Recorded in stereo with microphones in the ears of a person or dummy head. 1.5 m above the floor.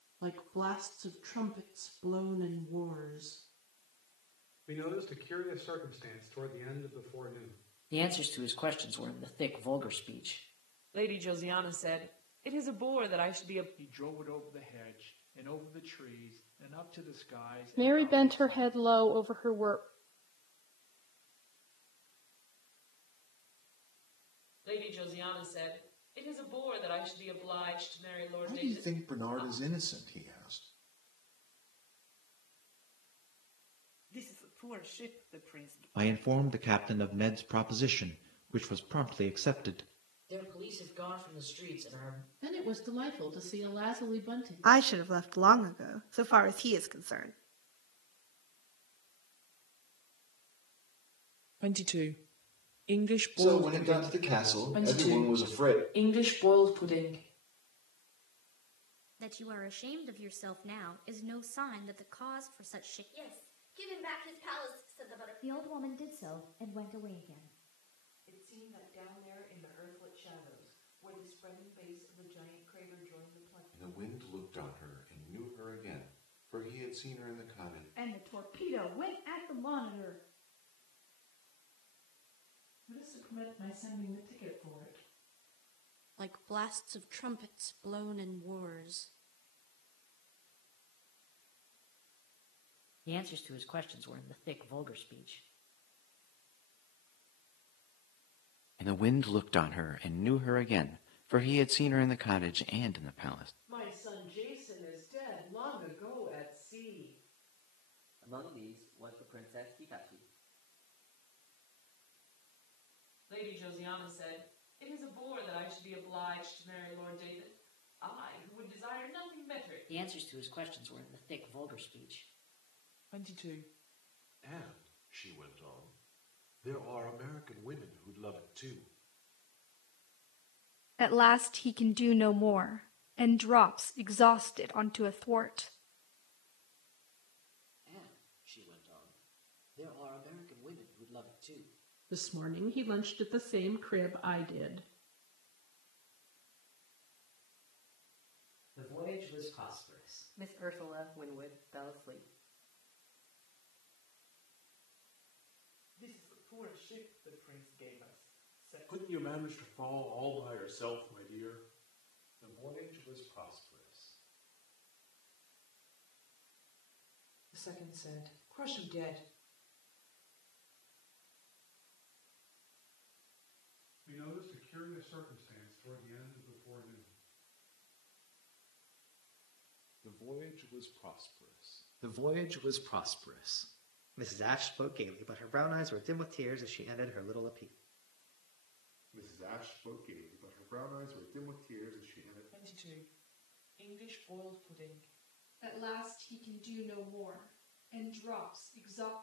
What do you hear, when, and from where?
0.2 s a woman speaking: 90° right, 1.6 m
4.7 s a man speaking: 20° left (ahead or behind), 5 m
7.9 s a man speaking: 25° left (ahead or behind), 2 m
10.9 s a woman speaking: 45° right (ahead or behind), 0.9 m
13.8 s a man speaking: 80° left, 2.5 m
17.8 s a woman speaking: 20° right (ahead or behind), 0.7 m
24.7 s a woman speaking: 65° left (ahead or behind), 5.5 m
28.4 s a man speaking: 20° right (ahead or behind), 1.9 m
34.1 s a man speaking: 10° left (ahead or behind), 2.5 m
36.0 s a man speaking: 55° right (ahead or behind), 0.6 m
40.3 s a man speaking: 25° right (ahead or behind), 6 m
42.4 s a woman speaking: 50° right (ahead or behind), 2.5 m
44.6 s a woman speaking: 75° right (ahead or behind), 0.6 m
51.6 s a woman speaking: 50° right (ahead or behind), 0.5 m
53.4 s a man speaking: 30° right (ahead or behind), 4 m
54.7 s a woman speaking: 70° left (ahead or behind), 4 m
59.2 s a woman speaking: 60° right (ahead or behind), 1.0 m
63.1 s a woman speaking: 10° left (ahead or behind), 6.5 m
65.4 s a woman speaking: 40° left (ahead or behind), 2 m
68.3 s a woman speaking: 45° left (ahead or behind), 6.5 m
73.7 s a man speaking: 25° left (ahead or behind), 4.5 m
78.0 s a woman speaking: 75° left (ahead or behind), 2.5 m
82.9 s a woman speaking: 70° left (ahead or behind), 8.5 m
86.2 s a woman speaking: 60° right (ahead or behind), 0.8 m
93.1 s a man speaking: 45° left (ahead or behind), 1.4 m
98.8 s a man speaking: 60° left (ahead or behind), 0.7 m
103.7 s a woman speaking: 55° left (ahead or behind), 5.5 m
108.2 s a man speaking: 25° right (ahead or behind), 3 m
113.3 s a woman speaking: 70° left (ahead or behind), 8.5 m
119.9 s a man speaking: 40° left (ahead or behind), 3 m
123.1 s a woman speaking: 40° left (ahead or behind), 1.4 m
124.4 s a man speaking: 5° right (ahead or behind), 4.5 m
131.0 s a woman speaking: 30° left (ahead or behind), 0.5 m
137.9 s a man speaking: 35° right (ahead or behind), 3.5 m
142.1 s a woman speaking: 90° right, 0.8 m
148.8 s a man speaking: 75° left (ahead or behind), 9.5 m
150.4 s a man speaking: 15° right (ahead or behind), 2.5 m
156.0 s a man speaking: 35° left (ahead or behind), 5.5 m
158.9 s a man speaking: 25° left (ahead or behind), 4.5 m
162.4 s a man speaking: 30° left (ahead or behind), 5 m
167.5 s a woman speaking: 85° left, 4.5 m
174.1 s a man speaking: 75° left (ahead or behind), 7.5 m
180.0 s a man speaking: 30° left (ahead or behind), 1.8 m
182.0 s a man speaking: 75° right (ahead or behind), 1.4 m
184.2 s a man speaking: 70° right (ahead or behind), 1.1 m
189.1 s a man speaking: 45° right (ahead or behind), 4 m
192.5 s a woman speaking: 5° left (ahead or behind), 7 m
195.6 s a woman speaking: 75° left (ahead or behind), 9.5 m